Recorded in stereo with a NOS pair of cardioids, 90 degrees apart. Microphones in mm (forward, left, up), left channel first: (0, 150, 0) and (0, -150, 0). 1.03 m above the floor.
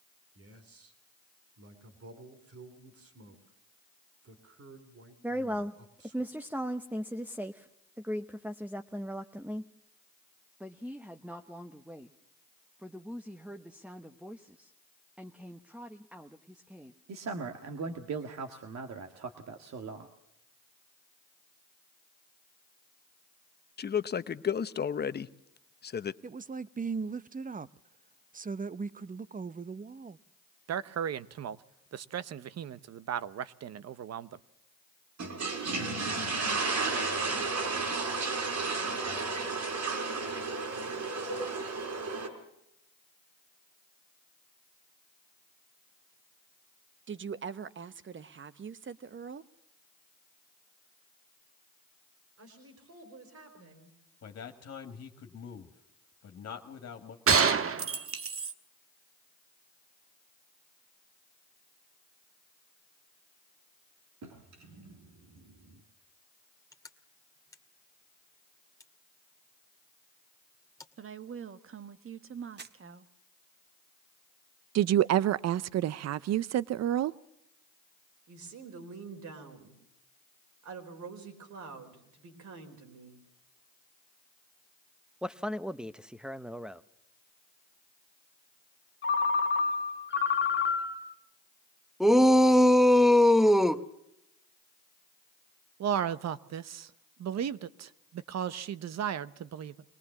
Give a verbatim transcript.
Yes, like a bubble filled with smoke. The curd white. Very well. If Mister Stallings thinks it is safe, agreed Professor Zeppelin reluctantly. But he had not long to wait, for the Woozy heard the sound of voices and came trotting out of his cave. This summer, I'm going to build a house for Mother I've talked about so long. She looks like a ghost already, said that. It was like being lifted up so that we could look over the wall. Dark hurry and tumult, the stress and vehemence of the battle rushed in and overwhelmed them. Did you ever ask her to have you, said the Earl. I shall be told what is happening. By that time he could move, but not without much. But I will come with you to Moscow. Did you ever ask her to have you, said the Earl. He seemed to lean down, out of a rosy cloud, to be kind to me. What fun it will be to see her in Little Row. Ooh! Laura thought this, believed it, because she desired to believe it.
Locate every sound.
0.3 s a man speaking: 50° right, 4 m
5.2 s a woman speaking: 5° right, 0.8 m
10.6 s a woman speaking: 5° right, 1.2 m
17.1 s a man speaking: 60° right, 1.8 m
23.8 s a man speaking: 35° left, 1.0 m
26.2 s a woman speaking: 30° right, 0.8 m
30.7 s a man speaking: 60° right, 0.9 m
35.2 s a toilet flushing: 70° right, 5 m
41.3 s a cowbell: 55° right, 4.5 m
47.1 s a woman speaking: 40° right, 1.0 m
52.4 s a woman speaking: 55° right, 4.5 m
54.2 s a man speaking: 50° left, 2 m
57.3 s a gunshot: 45° right, 1.3 m
64.2 s a drawer: 70° right, 6 m
66.7 s crushing: 10° left, 2.0 m
71.0 s a woman speaking: 45° right, 1.5 m
72.6 s crumpling: 35° right, 1.0 m
74.8 s a woman speaking: 60° right, 0.5 m
78.3 s a woman speaking: 70° right, 4.5 m
85.2 s a man speaking: 5° right, 0.8 m
89.0 s a ringtone: 40° left, 1.3 m
92.0 s a shout: straight ahead, 1.0 m
95.8 s a man speaking: 65° right, 0.9 m